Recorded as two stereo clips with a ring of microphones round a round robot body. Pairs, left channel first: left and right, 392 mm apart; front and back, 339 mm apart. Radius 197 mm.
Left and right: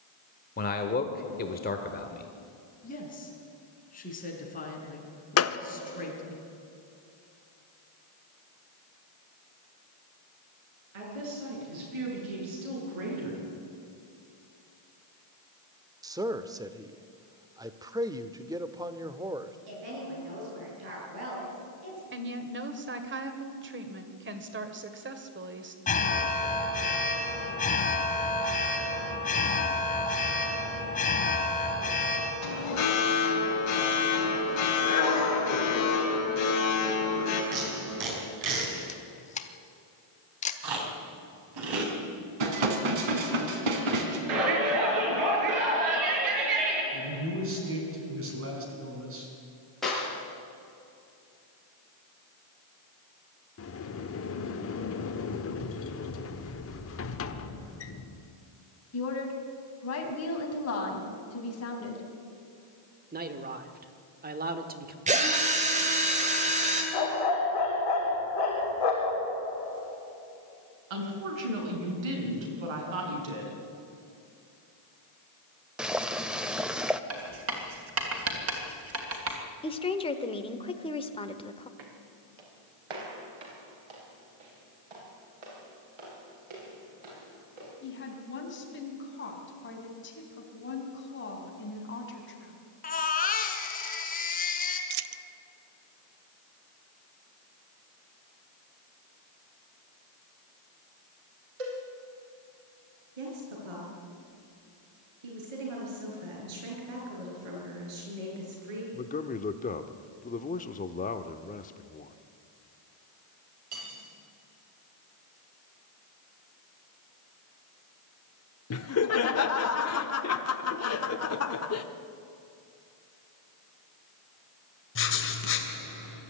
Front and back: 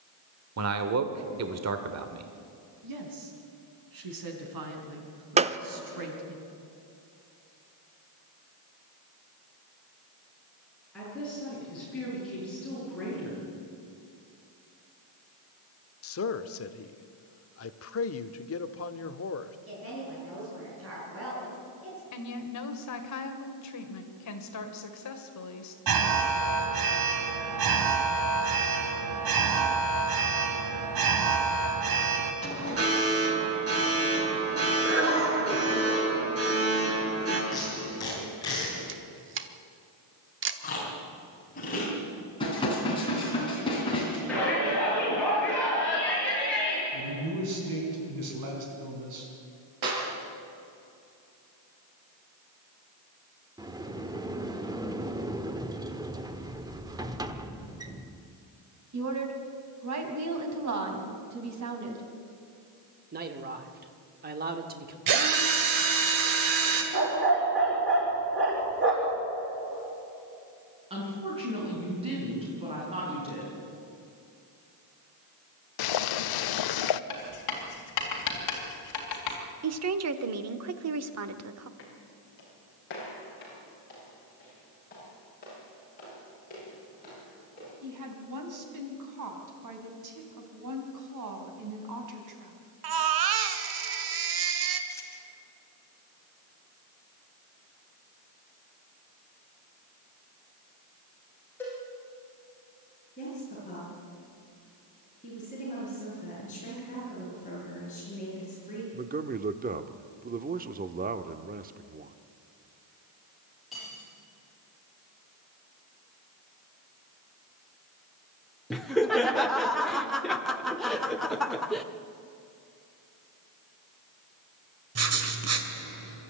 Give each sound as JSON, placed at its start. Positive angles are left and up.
{"t": 0.6, "sound": "a man speaking", "azimuth_deg": 150, "distance_m": 1.4}
{"t": 2.8, "sound": "a woman speaking", "azimuth_deg": 160, "distance_m": 4.0}
{"t": 5.4, "sound": "a gunshot", "azimuth_deg": 120, "distance_m": 0.8}
{"t": 10.9, "sound": "a woman speaking", "azimuth_deg": -90, "distance_m": 7.5}
{"t": 16.0, "sound": "a man speaking", "azimuth_deg": -15, "distance_m": 0.9}
{"t": 19.7, "sound": "a woman speaking", "azimuth_deg": -120, "distance_m": 8.5}
{"t": 22.1, "sound": "a woman speaking", "azimuth_deg": -35, "distance_m": 2.0}
{"t": 25.9, "sound": "an alarm", "azimuth_deg": 160, "distance_m": 2.0}
{"t": 32.4, "sound": "an alarm", "azimuth_deg": 135, "distance_m": 4.5}
{"t": 37.5, "sound": "tape being pulled", "azimuth_deg": -80, "distance_m": 4.5}
{"t": 38.9, "sound": "a camera shutter", "azimuth_deg": 150, "distance_m": 1.3}
{"t": 40.6, "sound": "chewing", "azimuth_deg": -70, "distance_m": 4.0}
{"t": 42.4, "sound": "dishes clattering", "azimuth_deg": -80, "distance_m": 3.0}
{"t": 44.3, "sound": "a shout", "azimuth_deg": -85, "distance_m": 6.5}
{"t": 46.9, "sound": "a man speaking", "azimuth_deg": -150, "distance_m": 4.5}
{"t": 49.8, "sound": "a clap", "azimuth_deg": 180, "distance_m": 6.5}
{"t": 53.6, "sound": "a sliding door", "azimuth_deg": 110, "distance_m": 1.4}
{"t": 58.9, "sound": "a woman speaking", "azimuth_deg": 140, "distance_m": 4.0}
{"t": 63.1, "sound": "a man speaking", "azimuth_deg": -140, "distance_m": 1.5}
{"t": 65.1, "sound": "a drill", "azimuth_deg": -160, "distance_m": 2.5}
{"t": 66.9, "sound": "a dog barking", "azimuth_deg": 120, "distance_m": 6.0}
{"t": 70.9, "sound": "a woman speaking", "azimuth_deg": -105, "distance_m": 5.5}
{"t": 75.8, "sound": "boiling", "azimuth_deg": 0, "distance_m": 0.8}
{"t": 77.1, "sound": "writing", "azimuth_deg": -35, "distance_m": 3.0}
{"t": 79.6, "sound": "a woman speaking", "azimuth_deg": 160, "distance_m": 1.3}
{"t": 81.8, "sound": "footsteps", "azimuth_deg": -60, "distance_m": 4.0}
{"t": 87.8, "sound": "a woman speaking", "azimuth_deg": 150, "distance_m": 4.0}
{"t": 92.8, "sound": "a baby crying", "azimuth_deg": 160, "distance_m": 1.7}
{"t": 94.9, "sound": "a dropped coin", "azimuth_deg": -85, "distance_m": 0.6}
{"t": 101.6, "sound": "a cowbell", "azimuth_deg": -85, "distance_m": 5.0}
{"t": 103.2, "sound": "a woman speaking", "azimuth_deg": -75, "distance_m": 6.0}
{"t": 108.9, "sound": "a man speaking", "azimuth_deg": 140, "distance_m": 0.9}
{"t": 113.7, "sound": "cutlery clinking", "azimuth_deg": -90, "distance_m": 7.0}
{"t": 118.7, "sound": "laughter", "azimuth_deg": 90, "distance_m": 1.1}
{"t": 125.0, "sound": "writing", "azimuth_deg": 145, "distance_m": 2.5}